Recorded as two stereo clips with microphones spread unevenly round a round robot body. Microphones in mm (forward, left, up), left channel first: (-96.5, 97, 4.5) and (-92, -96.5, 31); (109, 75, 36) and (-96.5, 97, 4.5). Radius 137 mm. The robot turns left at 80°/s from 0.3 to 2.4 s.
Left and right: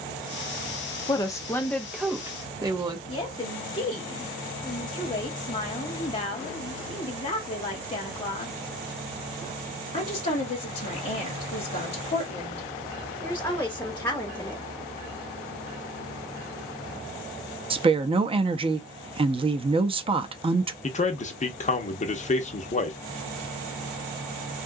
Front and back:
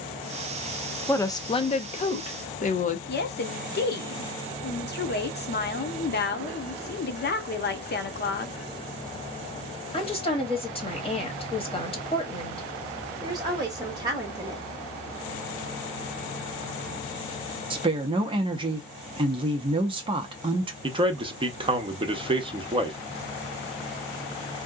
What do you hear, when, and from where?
1.1 s a woman speaking: 85° left, 0.6 m; by 3.0 s 20° right, 0.6 m
3.1 s a woman speaking: 30° left, 0.9 m
9.9 s a woman speaking: 55° left, 1.3 m
13.2 s a woman speaking: 145° left, 1.0 m
17.7 s a woman speaking: 150° right, 0.6 m
20.8 s a man speaking: 120° left, 0.7 m